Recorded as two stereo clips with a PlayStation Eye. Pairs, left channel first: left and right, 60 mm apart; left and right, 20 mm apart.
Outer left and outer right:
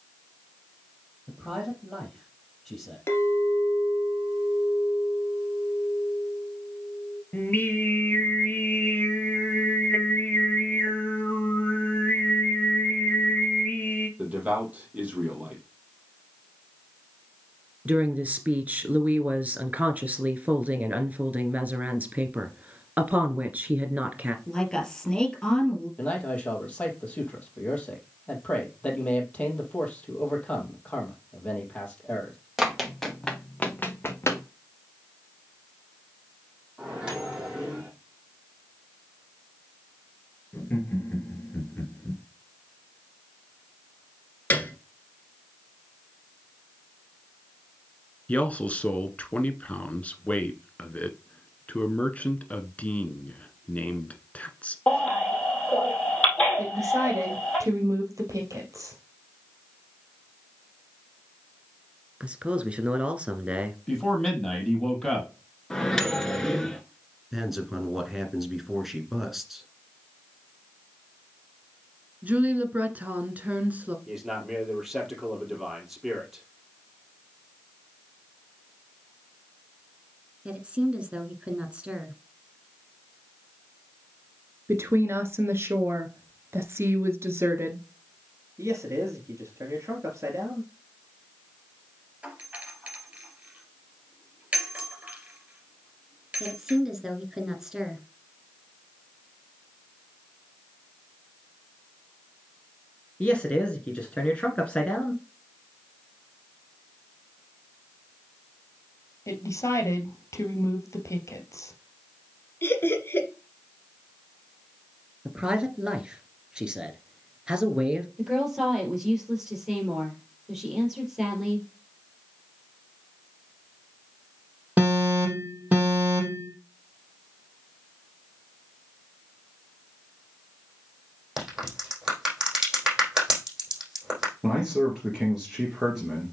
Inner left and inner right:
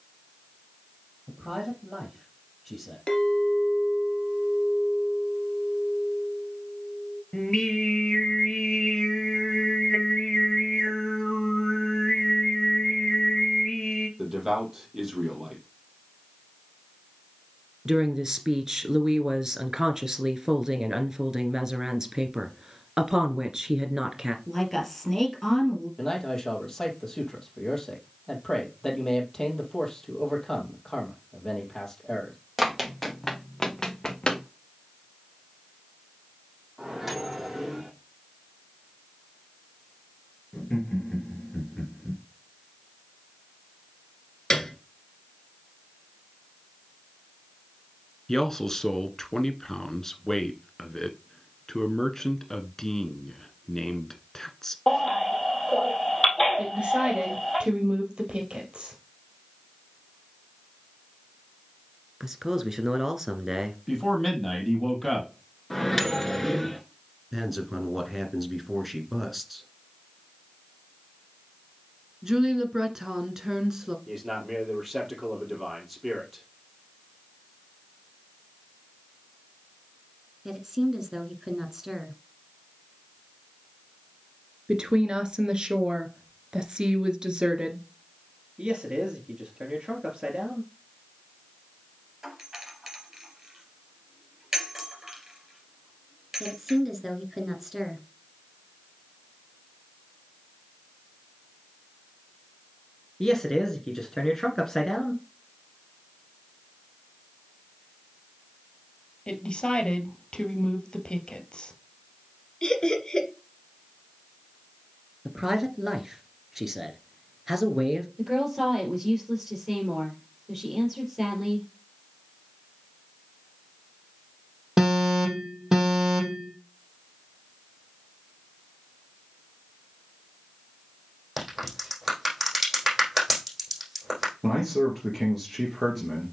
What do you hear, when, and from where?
1.3 s a man speaking: centre (ahead or behind), 3.5 m
3.1 s a clink: 50° left (ahead or behind), 1.5 m
7.3 s singing: 25° left (ahead or behind), 2.0 m
14.2 s a man speaking: 25° right (ahead or behind), 3 m
17.9 s a woman speaking: 25° right (ahead or behind), 1.5 m
24.5 s a woman speaking: 10° left (ahead or behind), 3 m
26.0 s a man speaking: 25° left (ahead or behind), 3.5 m
32.6 s running footsteps: 5° right (ahead or behind), 2.5 m; by 34.4 s 55° left (ahead or behind), 2 m
36.8 s a microwave: 20° right (ahead or behind), 4 m
40.5 s laughter: 30° left (ahead or behind), 2.5 m
44.5 s a piano: 30° left (ahead or behind), 1.6 m
48.3 s a man speaking: 25° left (ahead or behind), 1.1 m
54.9 s a baby crying: 20° left (ahead or behind), 3.5 m
56.6 s a woman speaking: 65° right (ahead or behind), 2.5 m
62.2 s a man speaking: 20° right (ahead or behind), 1.3 m
63.9 s a man speaking: 10° left (ahead or behind), 4 m
65.7 s a microwave: 5° left (ahead or behind), 1.2 m
67.3 s a man speaking: 5° right (ahead or behind), 1.7 m
72.2 s a woman speaking: 25° right (ahead or behind), 1.5 m
74.1 s a man speaking: centre (ahead or behind), 3.5 m
80.5 s a woman speaking: 20° right (ahead or behind), 1.6 m
84.7 s a woman speaking: 45° right (ahead or behind), 1.5 m
88.6 s a man speaking: 45° right (ahead or behind), 2.5 m
92.2 s a doorbell: 20° right (ahead or behind), 3 m
96.4 s a woman speaking: 5° right (ahead or behind), 1.8 m
103.2 s a man speaking: 20° left (ahead or behind), 1.4 m
109.3 s a woman speaking: 60° left (ahead or behind), 2 m
112.6 s laughter: 40° left (ahead or behind), 2 m
115.2 s a man speaking: 15° right (ahead or behind), 1.6 m
118.2 s a woman speaking: 5° right (ahead or behind), 3.5 m
124.8 s an alarm: 30° right (ahead or behind), 4.5 m
131.4 s a crack: 10° right (ahead or behind), 4.5 m
134.4 s a man speaking: 10° right (ahead or behind), 2 m